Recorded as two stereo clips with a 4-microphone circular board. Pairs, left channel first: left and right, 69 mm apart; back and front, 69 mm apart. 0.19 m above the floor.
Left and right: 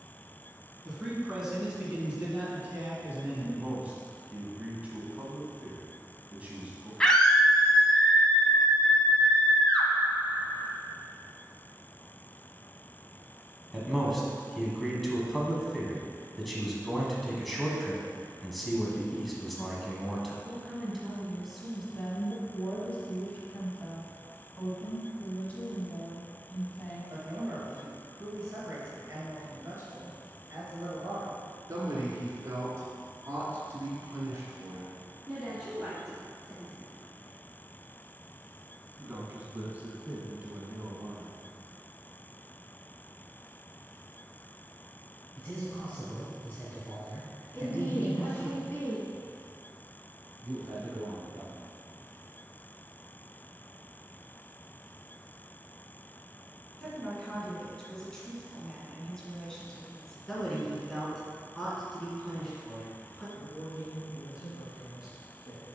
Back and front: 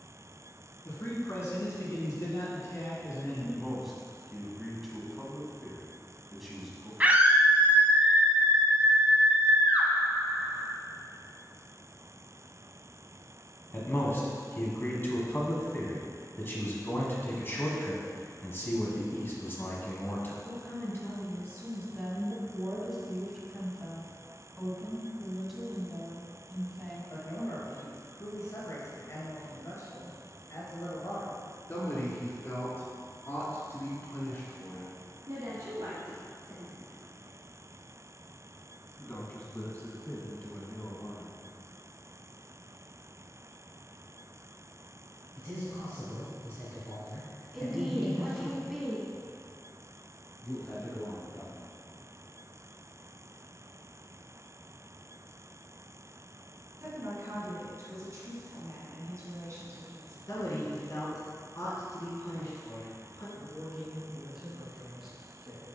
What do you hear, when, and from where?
0.8 s a man speaking: straight behind, 1.8 m; by 3.7 s 150° right, 3 m
3.4 s a man speaking: 85° right, 1.4 m
7.0 s a scream: 25° left, 1.0 m
13.7 s a man speaking: straight behind, 1.3 m
20.4 s a woman speaking: 175° right, 1.6 m
21.9 s a woman speaking: 90° left, 1.4 m
27.1 s a man speaking: 140° right, 2.5 m
31.7 s a man speaking: 130° right, 1.8 m
35.3 s a woman speaking: 15° right, 1.9 m
39.0 s a man speaking: 135° right, 1.2 m
45.4 s a man speaking: 140° left, 2 m
47.5 s a woman speaking: 90° left, 1.3 m
50.4 s a man speaking: 125° right, 2.0 m
56.8 s a woman speaking: 10° left, 1.9 m
60.3 s a man speaking: 170° left, 2.5 m
63.4 s a man speaking: 85° left, 2 m